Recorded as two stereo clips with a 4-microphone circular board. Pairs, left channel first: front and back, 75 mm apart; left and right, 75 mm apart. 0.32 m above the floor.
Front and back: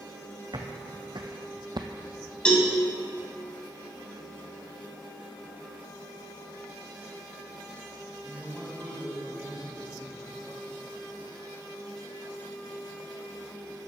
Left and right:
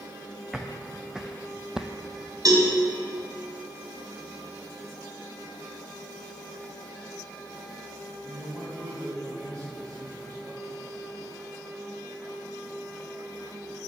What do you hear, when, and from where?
0.5 s footsteps: 175° right, 1.6 m; by 1.9 s 170° right, 0.7 m
2.5 s a cowbell: 75° right, 2.5 m
8.2 s a man speaking: 100° right, 2.5 m